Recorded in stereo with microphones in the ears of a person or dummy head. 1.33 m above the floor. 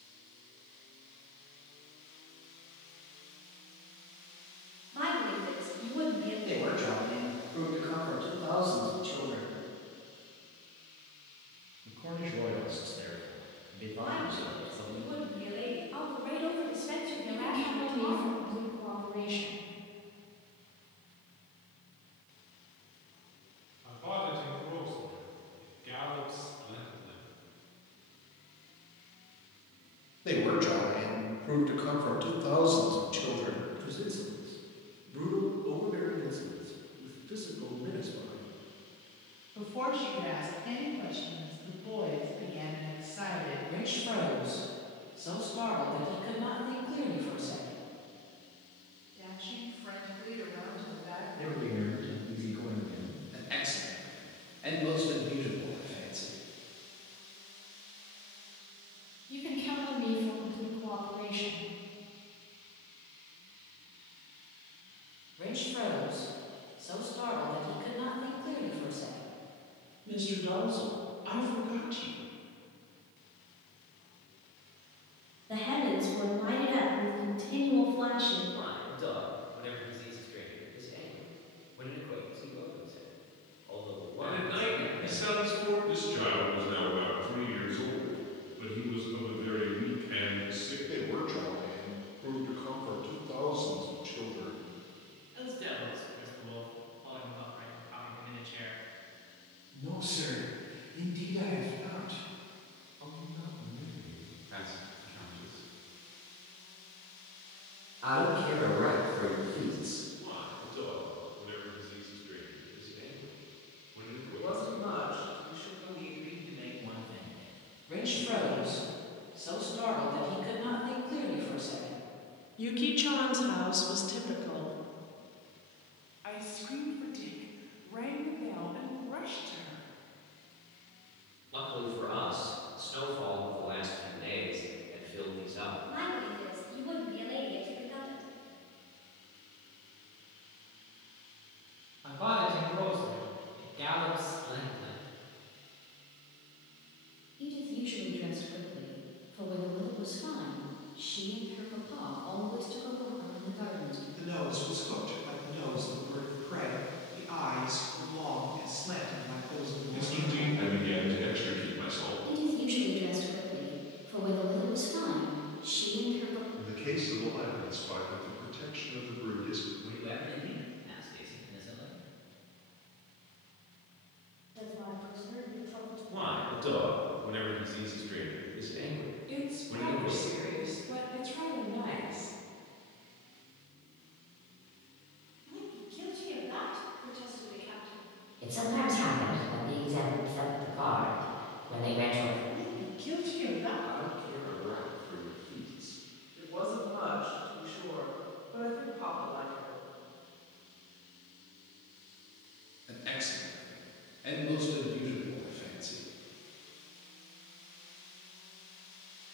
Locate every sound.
4.9 s a woman speaking: 40° right (ahead or behind), 1.0 m
6.4 s a man speaking: 25° right (ahead or behind), 1.2 m
11.8 s a man speaking: 35° right (ahead or behind), 0.5 m
14.0 s a woman speaking: 65° right (ahead or behind), 1.3 m
15.9 s a woman speaking: centre (ahead or behind), 0.5 m
17.2 s a woman speaking: 25° left (ahead or behind), 0.7 m
23.8 s a man speaking: 45° right (ahead or behind), 1.3 m
30.2 s a man speaking: 50° left (ahead or behind), 0.7 m
33.8 s a man speaking: 50° right (ahead or behind), 0.7 m
39.5 s a woman speaking: centre (ahead or behind), 0.9 m
43.7 s a woman speaking: 30° left (ahead or behind), 0.5 m
49.1 s a woman speaking: 40° right (ahead or behind), 1.1 m
51.4 s a man speaking: 20° right (ahead or behind), 1.5 m
53.3 s a man speaking: centre (ahead or behind), 0.6 m
59.3 s a woman speaking: 15° left (ahead or behind), 1.0 m
65.4 s a woman speaking: 60° left (ahead or behind), 0.9 m
70.0 s a woman speaking: 45° right (ahead or behind), 1.8 m
75.5 s a woman speaking: 25° right (ahead or behind), 1.4 m
78.5 s a man speaking: 65° left (ahead or behind), 0.8 m
84.2 s a man speaking: 65° right (ahead or behind), 1.3 m
85.9 s a man speaking: 50° right (ahead or behind), 1.0 m
90.9 s a man speaking: centre (ahead or behind), 1.2 m
95.3 s a man speaking: 55° right (ahead or behind), 1.1 m
99.7 s a man speaking: 15° right (ahead or behind), 1.5 m
103.0 s a man speaking: 65° right (ahead or behind), 1.0 m
108.0 s a man speaking: 20° right (ahead or behind), 0.9 m
110.2 s a man speaking: 60° right (ahead or behind), 1.1 m
114.3 s a woman speaking: 60° left (ahead or behind), 0.8 m
115.8 s a man speaking: 35° right (ahead or behind), 0.6 m
117.9 s a woman speaking: centre (ahead or behind), 1.7 m
122.6 s a woman speaking: 50° left (ahead or behind), 0.5 m
126.2 s a woman speaking: 50° left (ahead or behind), 0.5 m
131.5 s a man speaking: 45° right (ahead or behind), 1.9 m
135.9 s a woman speaking: 45° right (ahead or behind), 1.1 m
142.0 s a man speaking: 20° right (ahead or behind), 0.5 m
147.4 s a woman speaking: 30° left (ahead or behind), 0.8 m
154.2 s a man speaking: 45° right (ahead or behind), 1.5 m
159.9 s a man speaking: 25° right (ahead or behind), 1.2 m
162.2 s a woman speaking: 75° right (ahead or behind), 0.8 m
166.6 s a man speaking: 35° right (ahead or behind), 1.4 m
169.8 s a man speaking: 55° right (ahead or behind), 1.9 m
174.6 s a woman speaking: 20° right (ahead or behind), 1.2 m
176.1 s a man speaking: 55° right (ahead or behind), 0.7 m
179.3 s a woman speaking: 30° right (ahead or behind), 1.5 m
185.5 s a woman speaking: 20° right (ahead or behind), 1.2 m
188.4 s a woman speaking: 25° right (ahead or behind), 1.9 m
192.5 s a woman speaking: centre (ahead or behind), 1.6 m
193.8 s a man speaking: 35° right (ahead or behind), 1.6 m
196.4 s a woman speaking: 40° right (ahead or behind), 0.9 m
202.9 s a man speaking: 40° left (ahead or behind), 0.6 m